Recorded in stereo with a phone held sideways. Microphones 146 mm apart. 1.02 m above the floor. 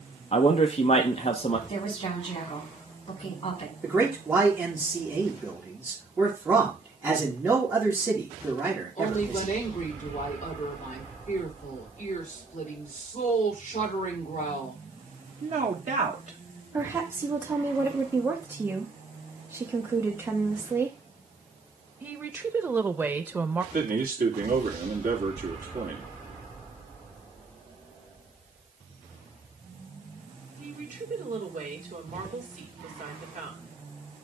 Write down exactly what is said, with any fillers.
I wonder if you mightn't have some... There was John Jago, looking up at... The great Y M C A buildings were thronged, as in no other city the writer ever Only when angry do I utter my fearful, ear-splitting, soul-shuddering growl. No doubt. Perhaps you will tell me what it would be worth to you, she concluded tremulously. He retreated a little way to a mark... Sydney, stooping over him, endeavored to explain. He retreated a little way to a marble seat beside the fountain.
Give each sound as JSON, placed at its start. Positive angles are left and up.
{"t": 0.3, "sound": "a man speaking", "side_deg": 45, "distance_m": 0.9}
{"t": 1.7, "sound": "a woman speaking", "side_deg": 40, "distance_m": 4.0}
{"t": 3.8, "sound": "a man speaking", "side_deg": -10, "distance_m": 2.0}
{"t": 9.0, "sound": "a woman speaking", "side_deg": 55, "distance_m": 3.5}
{"t": 15.4, "sound": "a woman speaking", "side_deg": -60, "distance_m": 1.1}
{"t": 16.7, "sound": "a woman speaking", "side_deg": -15, "distance_m": 1.7}
{"t": 22.0, "sound": "a woman speaking", "side_deg": -15, "distance_m": 0.8}
{"t": 23.7, "sound": "a man speaking", "side_deg": -75, "distance_m": 2.0}
{"t": 30.6, "sound": "a woman speaking", "side_deg": -65, "distance_m": 3.0}